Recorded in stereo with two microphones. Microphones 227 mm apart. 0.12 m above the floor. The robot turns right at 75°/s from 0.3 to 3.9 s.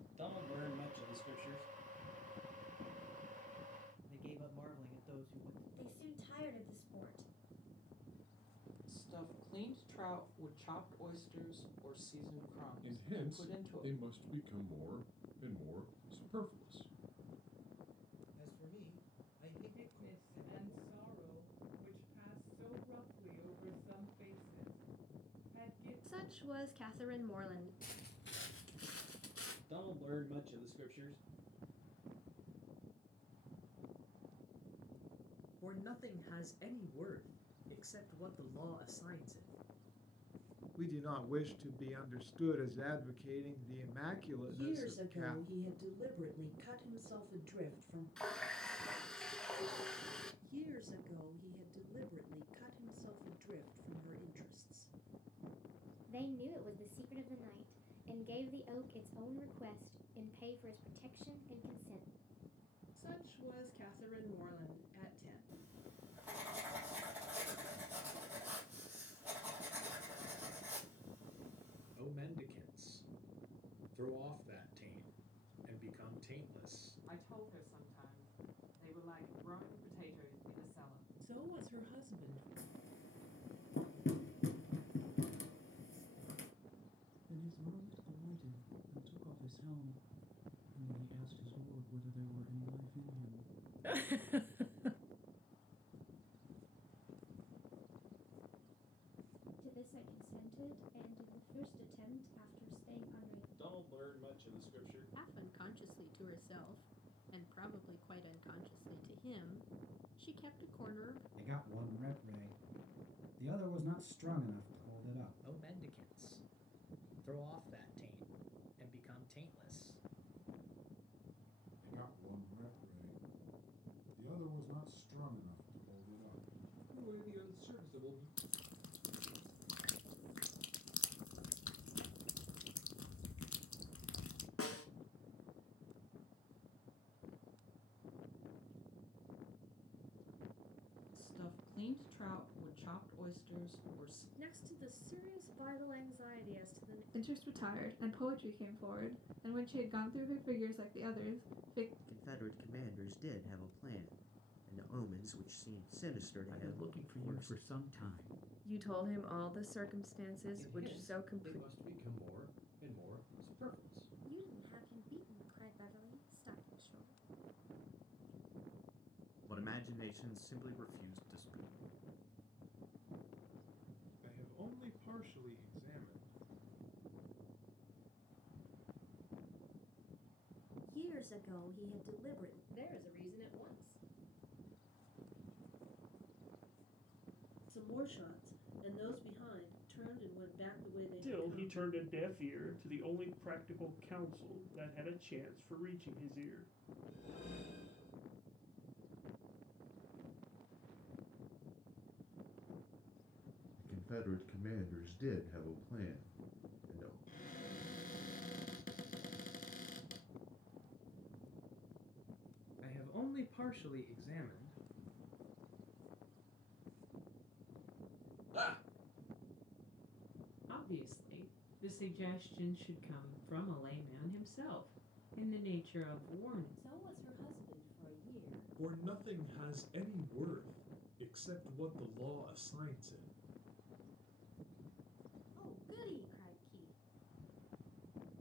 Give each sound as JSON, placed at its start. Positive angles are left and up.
{"t": 0.2, "sound": "a man speaking", "azimuth_deg": -40, "distance_m": 2.5}
{"t": 4.1, "sound": "a man speaking", "side_deg": -5, "distance_m": 3.0}
{"t": 5.8, "sound": "a woman speaking", "side_deg": 50, "distance_m": 4.0}
{"t": 8.9, "sound": "a woman speaking", "side_deg": 20, "distance_m": 3.5}
{"t": 12.8, "sound": "a man speaking", "side_deg": -25, "distance_m": 1.9}
{"t": 18.4, "sound": "a man speaking", "side_deg": 40, "distance_m": 3.0}
{"t": 19.8, "sound": "a woman speaking", "side_deg": -50, "distance_m": 2.5}
{"t": 26.0, "sound": "a woman speaking", "side_deg": -5, "distance_m": 1.5}
{"t": 27.8, "sound": "footsteps", "side_deg": 35, "distance_m": 2.5}
{"t": 29.7, "sound": "a man speaking", "side_deg": -30, "distance_m": 1.8}
{"t": 35.6, "sound": "a man speaking", "side_deg": 15, "distance_m": 1.8}
{"t": 40.8, "sound": "a man speaking", "side_deg": 0, "distance_m": 1.1}
{"t": 44.5, "sound": "a woman speaking", "side_deg": -45, "distance_m": 3.5}
{"t": 48.2, "sound": "a running tap", "side_deg": 0, "distance_m": 0.8}
{"t": 50.4, "sound": "a woman speaking", "side_deg": -40, "distance_m": 1.3}
{"t": 56.1, "sound": "a woman speaking", "side_deg": -10, "distance_m": 2.0}
{"t": 63.0, "sound": "a woman speaking", "side_deg": 40, "distance_m": 1.9}
{"t": 65.5, "sound": "writing", "side_deg": -10, "distance_m": 3.0}
{"t": 72.0, "sound": "a man speaking", "side_deg": -45, "distance_m": 2.0}
{"t": 77.1, "sound": "a woman speaking", "side_deg": 15, "distance_m": 4.5}
{"t": 81.2, "sound": "a woman speaking", "side_deg": -35, "distance_m": 1.5}
{"t": 82.6, "sound": "knocking", "side_deg": 60, "distance_m": 1.6}
{"t": 87.3, "sound": "a woman speaking", "side_deg": -20, "distance_m": 1.2}
{"t": 93.8, "sound": "a giggle", "side_deg": -10, "distance_m": 0.6}
{"t": 99.6, "sound": "a woman speaking", "side_deg": 35, "distance_m": 2.5}
{"t": 103.6, "sound": "a man speaking", "side_deg": 20, "distance_m": 4.0}
{"t": 105.2, "sound": "a woman speaking", "side_deg": 20, "distance_m": 1.1}
{"t": 111.4, "sound": "a man speaking", "side_deg": -55, "distance_m": 2.0}
{"t": 115.4, "sound": "a man speaking", "side_deg": 5, "distance_m": 1.7}
{"t": 121.8, "sound": "a man speaking", "side_deg": -45, "distance_m": 3.5}
{"t": 126.9, "sound": "a man speaking", "side_deg": -45, "distance_m": 3.5}
{"t": 128.4, "sound": "dripping", "side_deg": 75, "distance_m": 0.6}
{"t": 134.6, "sound": "a snare drum", "side_deg": 70, "distance_m": 1.8}
{"t": 141.2, "sound": "a woman speaking", "side_deg": 25, "distance_m": 1.2}
{"t": 144.4, "sound": "a woman speaking", "side_deg": -35, "distance_m": 1.2}
{"t": 147.1, "sound": "a woman speaking", "side_deg": -20, "distance_m": 1.1}
{"t": 152.0, "sound": "a man speaking", "side_deg": 10, "distance_m": 1.1}
{"t": 156.5, "sound": "a man speaking", "side_deg": 10, "distance_m": 1.3}
{"t": 158.7, "sound": "a woman speaking", "side_deg": 0, "distance_m": 1.2}
{"t": 160.6, "sound": "a man speaking", "side_deg": -45, "distance_m": 3.0}
{"t": 164.3, "sound": "a woman speaking", "side_deg": -20, "distance_m": 1.2}
{"t": 169.5, "sound": "a man speaking", "side_deg": 15, "distance_m": 1.1}
{"t": 174.2, "sound": "a man speaking", "side_deg": -35, "distance_m": 1.7}
{"t": 180.9, "sound": "a woman speaking", "side_deg": 10, "distance_m": 1.5}
{"t": 182.7, "sound": "a woman speaking", "side_deg": 40, "distance_m": 2.5}
{"t": 187.7, "sound": "a woman speaking", "side_deg": 65, "distance_m": 2.5}
{"t": 191.2, "sound": "a man speaking", "side_deg": -5, "distance_m": 3.0}
{"t": 197.1, "sound": "a whoosh", "side_deg": 30, "distance_m": 2.5}
{"t": 203.8, "sound": "a man speaking", "side_deg": 5, "distance_m": 1.7}
{"t": 207.3, "sound": "a cupboard door", "side_deg": 35, "distance_m": 1.2}
{"t": 212.8, "sound": "a man speaking", "side_deg": 50, "distance_m": 1.7}
{"t": 218.5, "sound": "a shout", "side_deg": -30, "distance_m": 4.0}
{"t": 220.7, "sound": "a woman speaking", "side_deg": 60, "distance_m": 2.0}
{"t": 226.8, "sound": "a woman speaking", "side_deg": 15, "distance_m": 4.0}
{"t": 228.8, "sound": "a man speaking", "side_deg": -25, "distance_m": 1.8}
{"t": 235.6, "sound": "a woman speaking", "side_deg": 20, "distance_m": 1.7}